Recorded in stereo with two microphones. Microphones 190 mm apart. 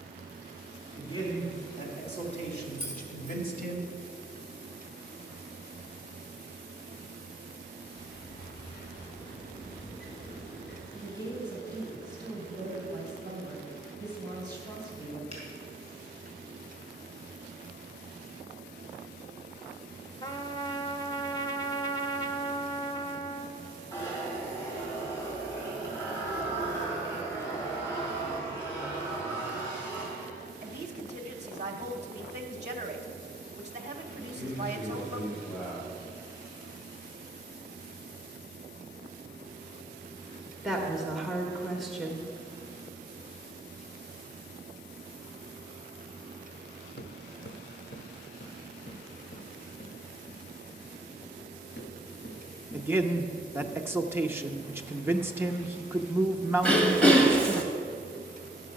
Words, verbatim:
Again, that exaltation which convinced him the gaze of deep, still blurred by slumber, this monstrosity of it. I hold to be things generated, which the heaven produces by its own motion. That was a hard question. Again, that exaltation which convinced him he could move mountains with his feet.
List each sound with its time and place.
1.0 s a man speaking: 25° left (ahead or behind), 4.5 m; by 3.8 s 60° left (ahead or behind), 1.9 m
2.8 s keys jangling: 50° left (ahead or behind), 2.5 m
7.9 s a sliding door: 5° left (ahead or behind), 3 m
10.9 s a woman speaking: 20° right (ahead or behind), 4 m
15.3 s a finger snap: 35° right (ahead or behind), 4.5 m
20.2 s a trumpet: 20° left (ahead or behind), 0.8 m
23.9 s a zipper: 15° left (ahead or behind), 4 m
30.6 s a woman speaking: 40° right (ahead or behind), 1.0 m
34.2 s a man speaking: 5° left (ahead or behind), 3.5 m
40.6 s a woman speaking: centre (ahead or behind), 1.3 m
47.0 s footsteps: 55° left (ahead or behind), 0.9 m
52.7 s a man speaking: 10° right (ahead or behind), 0.7 m
56.6 s throat clearing: 5° left (ahead or behind), 1.4 m